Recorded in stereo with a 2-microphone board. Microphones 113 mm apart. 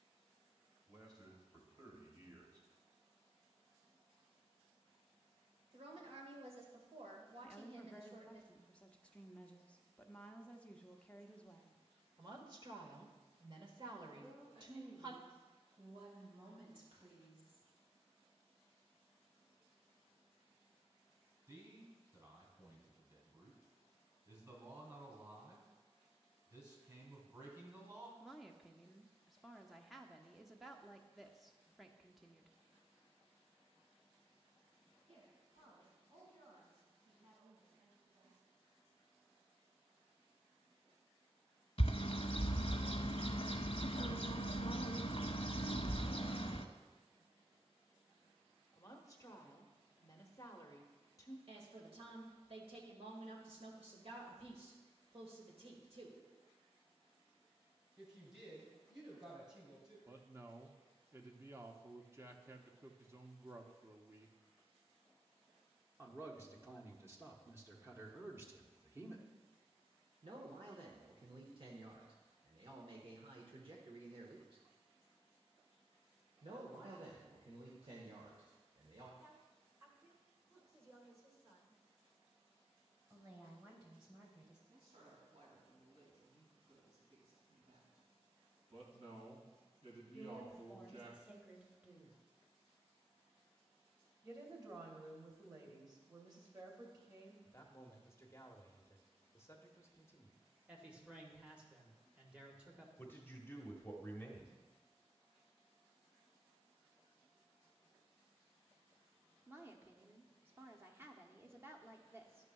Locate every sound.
0.9 s a man speaking: 35° right (ahead or behind), 2.5 m
5.7 s a woman speaking: 65° right (ahead or behind), 1.8 m
7.4 s a woman speaking: 10° left (ahead or behind), 0.7 m
12.2 s a woman speaking: 45° right (ahead or behind), 1.5 m
14.1 s a woman speaking: 70° right (ahead or behind), 3 m
15.8 s a woman speaking: 55° right (ahead or behind), 3 m
21.5 s a man speaking: 30° right (ahead or behind), 3 m
28.2 s a woman speaking: centre (ahead or behind), 0.7 m
35.1 s a woman speaking: 80° right, 4 m
41.8 s a bird: 60° left (ahead or behind), 0.7 m
48.8 s a woman speaking: 30° left (ahead or behind), 1.2 m
51.5 s a woman speaking: 65° right (ahead or behind), 1.9 m
58.0 s a woman speaking: 45° right (ahead or behind), 3 m
60.1 s a man speaking: 25° right (ahead or behind), 0.7 m
66.0 s a man speaking: 25° right (ahead or behind), 1.2 m
70.2 s a man speaking: 50° right (ahead or behind), 1.1 m
76.4 s a man speaking: 65° right (ahead or behind), 1.4 m
79.2 s a woman speaking: 25° right (ahead or behind), 1.9 m
83.1 s a woman speaking: 40° right (ahead or behind), 3 m
84.7 s a woman speaking: 75° right (ahead or behind), 4 m
88.7 s a man speaking: 70° right (ahead or behind), 2.5 m
90.1 s a woman speaking: 10° right (ahead or behind), 1.7 m
94.2 s a woman speaking: 35° right (ahead or behind), 2.5 m
97.5 s a man speaking: 25° left (ahead or behind), 0.9 m
100.7 s a man speaking: 10° right (ahead or behind), 1.3 m
103.0 s a man speaking: 20° left (ahead or behind), 1.3 m
109.5 s a woman speaking: 20° right (ahead or behind), 0.9 m